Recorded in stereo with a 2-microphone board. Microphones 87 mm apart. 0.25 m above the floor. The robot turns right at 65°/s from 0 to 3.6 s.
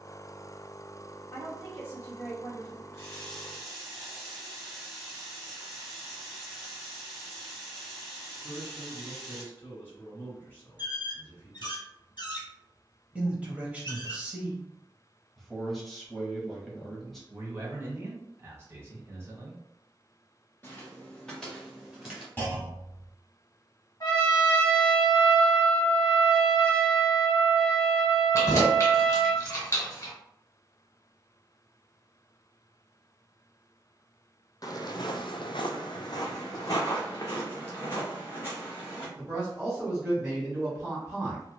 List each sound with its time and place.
1.3 s a woman speaking: 20° left (ahead or behind), 1.4 m; by 2.8 s 15° left (ahead or behind), 1.4 m
2.9 s a running tap: 140° left, 1.6 m; by 9.4 s straight behind, 1.6 m
8.4 s a man speaking: 25° left (ahead or behind), 1.8 m
10.8 s a squeak: 55° left (ahead or behind), 1.0 m
13.2 s a man speaking: 15° right (ahead or behind), 0.9 m
15.4 s a man speaking: centre (ahead or behind), 1.1 m
17.3 s a man speaking: 25° right (ahead or behind), 1.3 m
20.6 s footsteps: 25° left (ahead or behind), 1.0 m; by 22.3 s 5° right (ahead or behind), 1.6 m
22.4 s a clunk: 20° left (ahead or behind), 1.2 m
24.0 s a trumpet: 45° left (ahead or behind), 1.3 m
28.3 s keys jangling: 35° left (ahead or behind), 1.1 m
34.6 s footsteps: 45° left (ahead or behind), 0.6 m; by 39.1 s 30° left (ahead or behind), 2 m
39.2 s a man speaking: 5° right (ahead or behind), 1.8 m